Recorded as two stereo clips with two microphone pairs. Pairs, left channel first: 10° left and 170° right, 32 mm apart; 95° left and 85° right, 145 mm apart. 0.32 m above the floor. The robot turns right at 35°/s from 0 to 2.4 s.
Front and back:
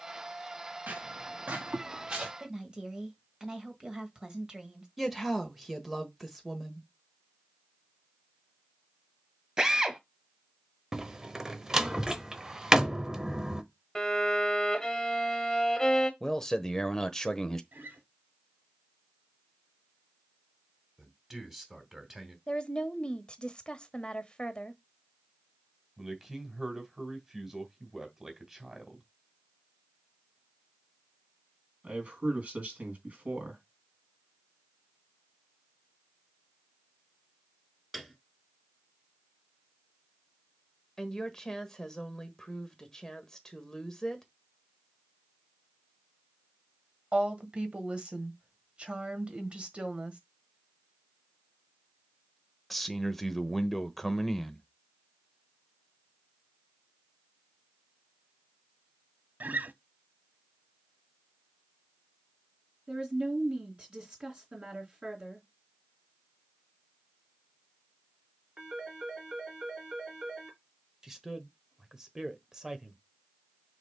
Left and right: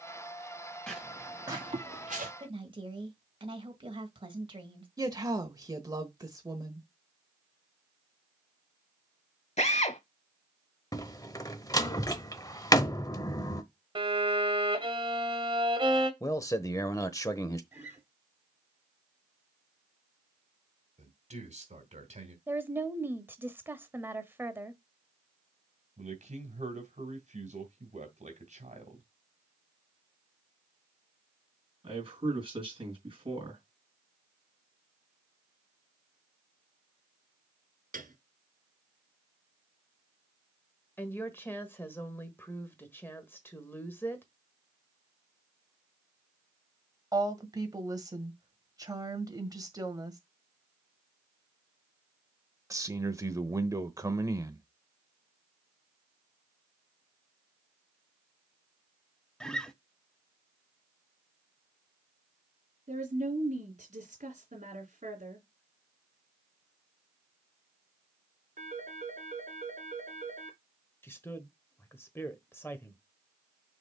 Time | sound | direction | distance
0.9 | footsteps | straight behind | 3 m
2.4 | a woman speaking | 115° right | 1.7 m
5.0 | a woman speaking | 90° right | 1.3 m
9.6 | a drill | 125° left | 0.9 m
10.9 | a door slam | 135° left | 0.8 m
13.9 | a violin | 55° right | 1.7 m
16.2 | a man speaking | 65° left | 0.9 m
17.7 | a guitar | 160° right | 2.5 m
21.0 | a man speaking | 95° right | 2.5 m
22.5 | a woman speaking | 20° right | 1.2 m
26.0 | a man speaking | 95° right | 2.5 m
31.8 | a man speaking | 135° right | 3.5 m
37.9 | a piano | 80° right | 1.4 m
41.0 | a woman speaking | 50° left | 1.5 m
47.1 | a woman speaking | 135° right | 1.5 m
52.7 | a man speaking | 65° right | 0.9 m
59.4 | a guitar | 175° left | 0.5 m
62.9 | a woman speaking | 115° right | 3 m
68.6 | a phone ringing | 115° right | 3.5 m
71.0 | a man speaking | 140° left | 1.0 m